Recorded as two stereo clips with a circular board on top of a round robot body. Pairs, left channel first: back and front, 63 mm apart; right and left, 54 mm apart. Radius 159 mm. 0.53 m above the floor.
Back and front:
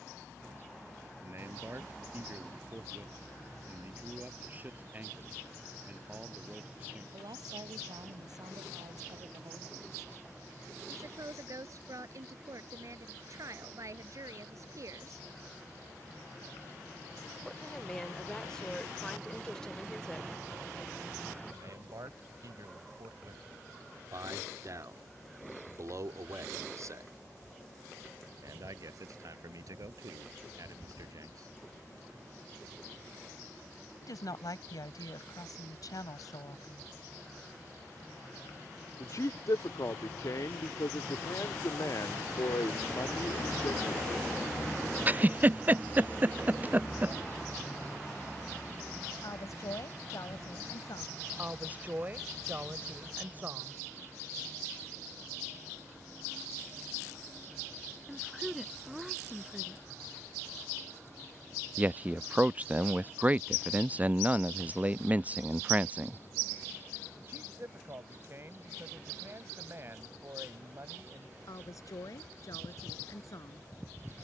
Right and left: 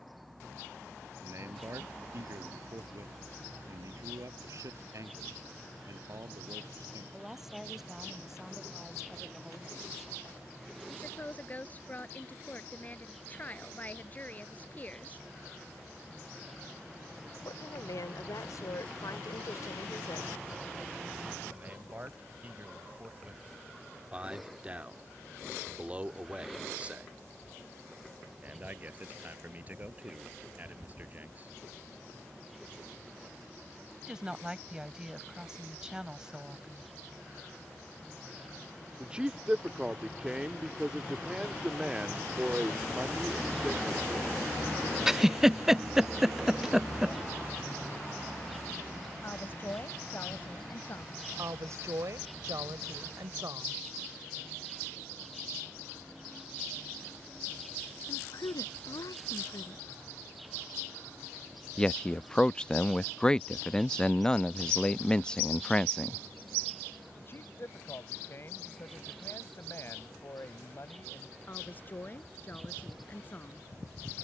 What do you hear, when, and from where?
1.2 s a man speaking: 55° left; by 7.0 s 70° left
7.1 s a woman speaking: 5° left
10.9 s a woman speaking: 30° right
17.4 s a woman speaking: 100° right
21.5 s a man speaking: 30° left
24.1 s a man speaking: 25° left
28.4 s a man speaking: 30° left
34.0 s a woman speaking: 165° left
39.0 s a man speaking: 160° left
45.1 s a giggle: 15° left
49.2 s a woman speaking: 145° right
51.4 s a woman speaking: 65° left
58.1 s a woman speaking: 85° right
61.8 s a man speaking: 35° right
67.2 s a man speaking: 50° right
71.5 s a woman speaking: 150° right